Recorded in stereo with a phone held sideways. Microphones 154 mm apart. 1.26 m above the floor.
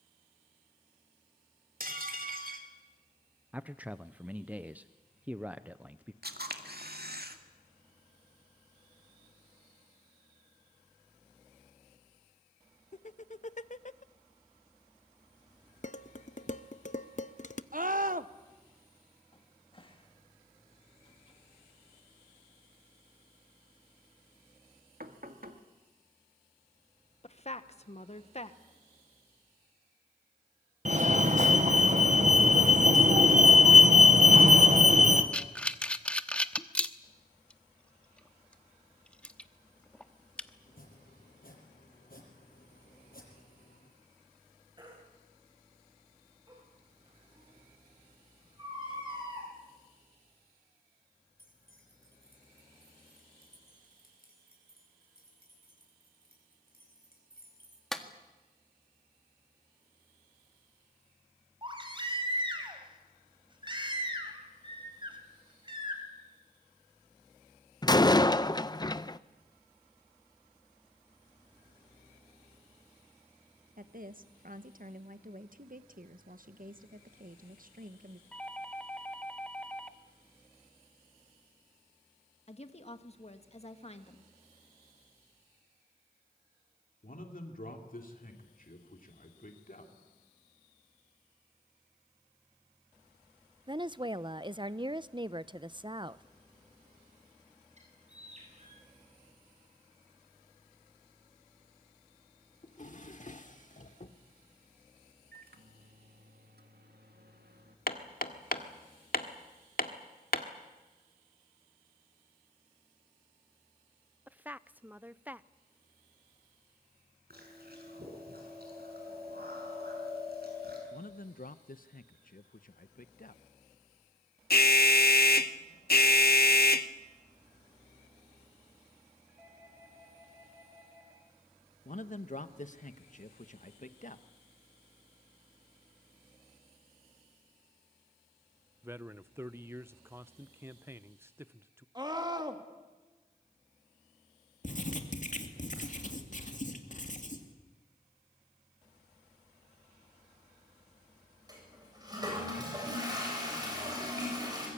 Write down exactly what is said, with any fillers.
After traveling for many days, he arrived at length be- Facts, mother, facts. At this, Phronsie turned and wiped away two big tears while she gazed up at the cage in extreme confusion. I give the author's words as I find them. One of them dropped this handkerchief, which I picked out. Venezuela is our nearest neighbor to the south. Facts, mother, facts. One of them dropped this handkerchief, which I picked out. One of them dropped this handkerchief, which I picked out. Veteran of thirty years of constant campaigning, stiffened to... Oh!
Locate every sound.
1.8 s dishes clattering: 65° right (ahead or behind), 2 m
3.5 s a man speaking: 10° right (ahead or behind), 0.6 m
6.2 s a camera shutter: 85° right, 1.9 m
12.9 s laughter: 50° left (ahead or behind), 0.6 m
15.8 s dishes clattering: 50° left (ahead or behind), 0.7 m
17.7 s a scream: 60° right (ahead or behind), 1.0 m
19.3 s a cupboard door: 35° left (ahead or behind), 2.5 m
25.0 s knocking: 70° right (ahead or behind), 1.6 m
27.2 s a woman speaking: 45° left (ahead or behind), 1.2 m
30.9 s a fire alarm: 50° right (ahead or behind), 1.7 m
35.3 s breathing: 5° left (ahead or behind), 0.9 m
40.7 s chopping: 70° left (ahead or behind), 5.5 m
44.8 s a baby crying: 30° right (ahead or behind), 8.5 m
51.4 s keys jangling: 70° left (ahead or behind), 6 m
57.9 s a clap: 5° left (ahead or behind), 1.8 m
61.6 s a baby crying: 30° right (ahead or behind), 3 m
67.8 s a door slam: 25° left (ahead or behind), 0.6 m
73.8 s a woman speaking: 60° right (ahead or behind), 1.2 m
78.3 s a doorbell: 10° left (ahead or behind), 1.1 m
82.5 s a woman speaking: 40° left (ahead or behind), 1.7 m
87.0 s a man speaking: 60° left (ahead or behind), 2.5 m
93.7 s a woman speaking: 30° right (ahead or behind), 0.6 m
97.8 s a bird: 45° right (ahead or behind), 6.5 m
102.6 s a drawer: 55° left (ahead or behind), 1.2 m
105.3 s a microwave: 85° right, 2.0 m
107.9 s hammering: 70° left (ahead or behind), 1.6 m
114.3 s a woman speaking: 10° right (ahead or behind), 0.5 m
117.3 s chewing: 80° right, 7 m
120.9 s a man speaking: 60° left (ahead or behind), 0.7 m
124.5 s an alarm: 80° left, 0.9 m
129.3 s a doorbell: 10° right (ahead or behind), 8 m
131.8 s a man speaking: 50° left (ahead or behind), 1.1 m
138.8 s a man speaking: 15° right (ahead or behind), 0.6 m
141.9 s a scream: 25° right (ahead or behind), 2.5 m
144.6 s writing: 50° left (ahead or behind), 2 m
151.5 s a toilet flushing: 25° right (ahead or behind), 8 m